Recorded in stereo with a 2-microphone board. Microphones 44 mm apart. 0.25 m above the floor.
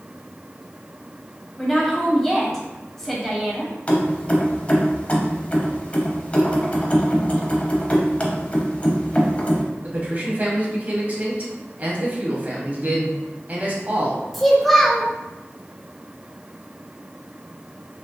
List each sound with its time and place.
1.6 s a woman speaking: 5° left (ahead or behind), 1.1 m
3.9 s keys jangling: 30° left (ahead or behind), 0.8 m
9.8 s a man speaking: 40° right (ahead or behind), 1.2 m
14.3 s a child speaking: 5° left (ahead or behind), 0.6 m